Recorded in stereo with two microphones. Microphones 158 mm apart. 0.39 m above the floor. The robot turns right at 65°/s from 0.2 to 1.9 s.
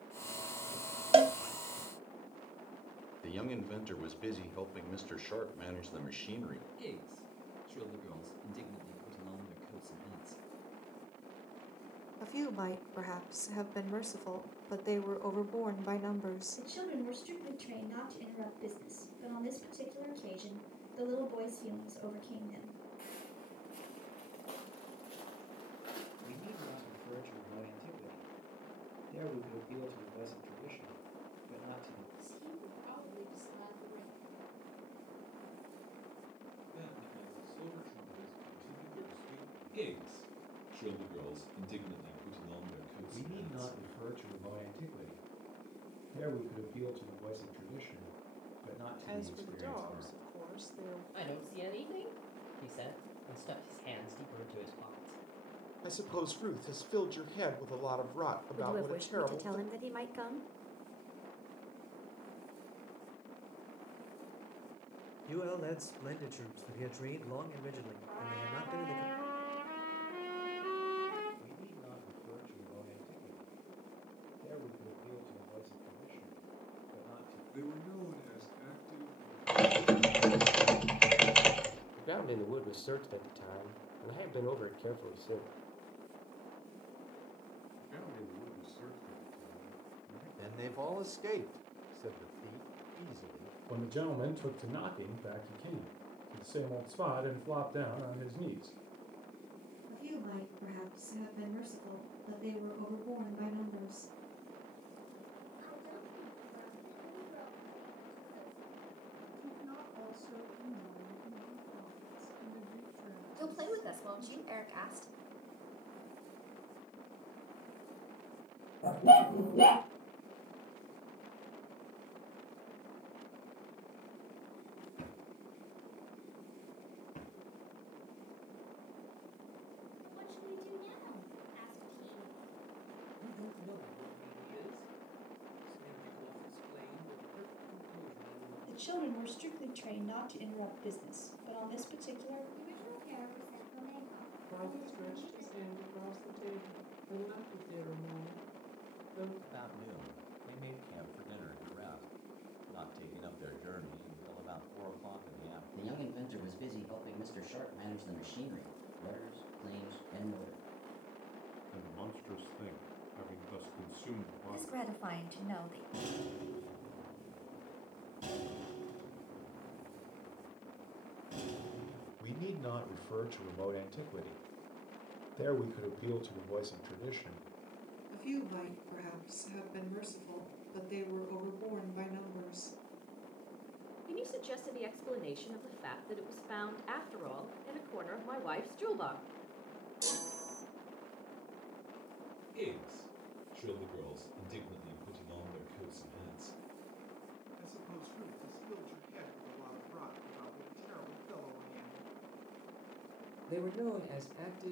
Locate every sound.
1.1 s a cowbell: 35° right (ahead or behind), 0.7 m; by 1.3 s 25° right (ahead or behind), 0.7 m
3.2 s a man speaking: 5° left (ahead or behind), 1.4 m
6.8 s a man speaking: centre (ahead or behind), 3 m
12.2 s a woman speaking: 20° left (ahead or behind), 0.9 m
16.6 s a woman speaking: 75° right (ahead or behind), 7 m
23.0 s footsteps: 65° left (ahead or behind), 2.5 m; by 27.2 s 20° left (ahead or behind), 3.5 m
26.2 s a man speaking: 65° right (ahead or behind), 3.5 m
32.1 s a woman speaking: 55° right (ahead or behind), 4 m
36.7 s a man speaking: 70° right (ahead or behind), 7.5 m
39.7 s a man speaking: 55° right (ahead or behind), 4 m
43.1 s a man speaking: 45° right (ahead or behind), 2.5 m
49.0 s a woman speaking: 25° right (ahead or behind), 1.3 m
51.1 s a woman speaking: 55° left (ahead or behind), 1.5 m
55.8 s a man speaking: 30° left (ahead or behind), 1.1 m
58.6 s a woman speaking: 15° right (ahead or behind), 1.0 m
65.3 s a man speaking: 20° left (ahead or behind), 1.2 m
68.1 s a trumpet: 80° right, 6.5 m
71.4 s a man speaking: 15° left (ahead or behind), 1.8 m
77.5 s a man speaking: 5° left (ahead or behind), 4.5 m
79.5 s typing on a keyboard: 5° left (ahead or behind), 1.0 m
82.0 s a man speaking: 35° left (ahead or behind), 1.1 m
87.8 s a man speaking: centre (ahead or behind), 3.5 m
90.4 s a man speaking: 20° right (ahead or behind), 0.9 m
93.7 s a man speaking: 30° right (ahead or behind), 1.4 m
99.9 s a woman speaking: 75° right (ahead or behind), 5 m
105.6 s a woman speaking: 65° right (ahead or behind), 3 m
109.3 s a woman speaking: 25° right (ahead or behind), 5.5 m
113.4 s a woman speaking: 25° right (ahead or behind), 1.8 m
118.8 s a dog barking: 80° left, 3 m
125.0 s a drawer: 55° left (ahead or behind), 2.5 m
130.0 s a woman speaking: 45° left (ahead or behind), 3 m
133.2 s a man speaking: 80° right, 5.5 m
138.7 s a woman speaking: 50° left (ahead or behind), 2.5 m
142.6 s a woman speaking: 70° right (ahead or behind), 4 m
144.5 s a woman speaking: 25° right (ahead or behind), 4.5 m
149.4 s a man speaking: 30° right (ahead or behind), 2.0 m
155.8 s a man speaking: 20° left (ahead or behind), 2.5 m
161.7 s a man speaking: 15° left (ahead or behind), 3 m
164.5 s a woman speaking: 10° left (ahead or behind), 2.5 m
165.9 s a rattle: 55° right (ahead or behind), 1.8 m
172.2 s a man speaking: 30° left (ahead or behind), 1.3 m
178.1 s a woman speaking: 70° left (ahead or behind), 3 m
184.1 s a woman speaking: 10° left (ahead or behind), 1.2 m
190.0 s a chime: 25° right (ahead or behind), 1.5 m
192.6 s a man speaking: 70° right (ahead or behind), 8 m
197.6 s a man speaking: 10° right (ahead or behind), 4.5 m
203.5 s a man speaking: 25° right (ahead or behind), 1.7 m